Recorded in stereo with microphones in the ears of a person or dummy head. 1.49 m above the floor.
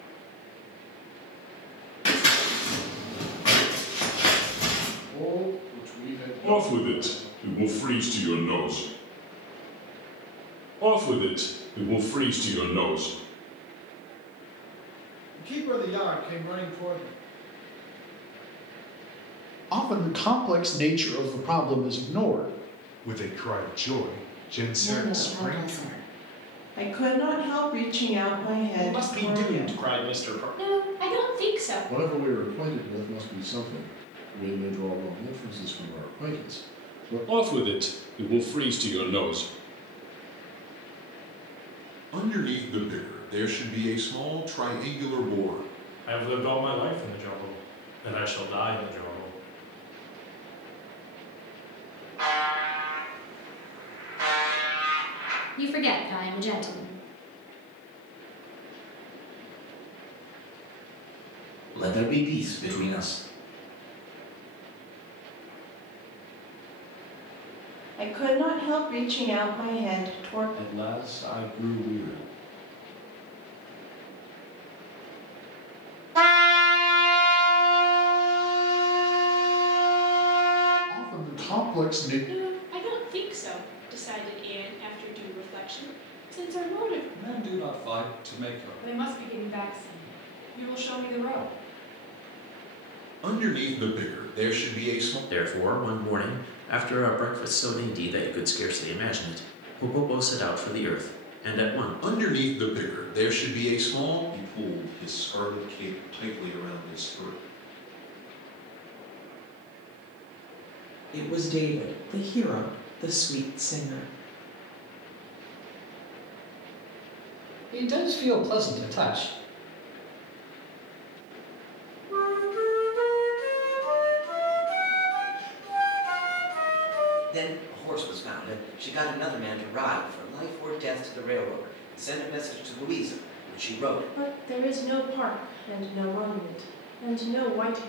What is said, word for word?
Off with it, it will freeze to your nose. Off with it, it will freeze to your nose. The keeper of the yard came running toward me. Often the complex nature of the problem is ignored. With a cry of joy, Genseric sprang. I could not help reaching out my head. It must be doomed, cried Mister Park. No, I don't think so. Whatever we are acquainted with must be something. We may draw wrong inferences from our acquaintance. But off with it, it will freeze to your nose. Underneath the bicker, there should be a small triangular bore. I have lived all my life in the jungle, and I shall die in the jungle. You forget that I am a gentleman. Let there be peace between us. I could not help reaching out my hand toward... At last I grew weary. Often the complex nature... No, I don't think so, decided Anne after due reflection. Since our motive... Men do not fight to make up. They must be getting back soon. You will show me the road. Underneath the bicker, there should be a small... Therefore, one morning, after a breakfast so dainty that you could scarcely imagine it, Popopo set out for the earth, and at once... Underneath the bicker, there should be a small... He pulled his scarlet cape tightly around his throat. It was David, the hero, the sweet singer. He does feel pleasant to touch. Then a horse was found, and she got another man to ride for life or death to the railroad and send a message to Louisa, which she wrote. But there is no park, and no monument, and no white hair.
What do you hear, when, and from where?
2.0 s scissors: 35° left (ahead or behind), 0.8 m
5.0 s a man speaking: 10° left (ahead or behind), 1.9 m
6.4 s a man speaking: 50° left (ahead or behind), 1.2 m
10.8 s a man speaking: 15° right (ahead or behind), 0.7 m
15.4 s a man speaking: 35° left (ahead or behind), 1.1 m
19.7 s a man speaking: centre (ahead or behind), 0.6 m
23.0 s a man speaking: 30° left (ahead or behind), 0.8 m
24.8 s a woman speaking: 15° left (ahead or behind), 1.6 m
26.8 s a woman speaking: 55° left (ahead or behind), 0.7 m
28.8 s a man speaking: 25° right (ahead or behind), 0.9 m
30.6 s a woman speaking: 15° right (ahead or behind), 1.2 m
31.9 s a man speaking: 40° right (ahead or behind), 1.8 m
37.3 s a man speaking: 30° right (ahead or behind), 0.5 m
42.1 s a man speaking: 55° right (ahead or behind), 0.7 m
46.1 s a man speaking: 75° left (ahead or behind), 0.8 m
52.2 s a buzzer: 20° right (ahead or behind), 0.8 m
55.6 s a woman speaking: 65° left (ahead or behind), 0.5 m
61.8 s a man speaking: 50° left (ahead or behind), 1.0 m
68.0 s a woman speaking: 5° right (ahead or behind), 1.4 m
70.5 s a man speaking: 60° left (ahead or behind), 1.5 m
76.2 s a trumpet: 25° right (ahead or behind), 1.3 m
80.9 s a man speaking: 5° left (ahead or behind), 1.9 m
82.3 s a woman speaking: 35° right (ahead or behind), 1.1 m
87.2 s a man speaking: 50° right (ahead or behind), 1.4 m
88.8 s a woman speaking: 65° left (ahead or behind), 0.7 m
93.2 s a man speaking: 35° right (ahead or behind), 0.6 m
95.3 s a man speaking: 70° left (ahead or behind), 0.7 m
102.0 s a man speaking: 75° left (ahead or behind), 0.8 m
104.3 s a man speaking: 30° left (ahead or behind), 1.2 m
111.1 s a woman speaking: 25° left (ahead or behind), 0.7 m
117.7 s a man speaking: 50° right (ahead or behind), 0.9 m
122.1 s a flute: 10° right (ahead or behind), 1.4 m
127.3 s a man speaking: 40° right (ahead or behind), 1.5 m
134.2 s a woman speaking: 55° left (ahead or behind), 0.8 m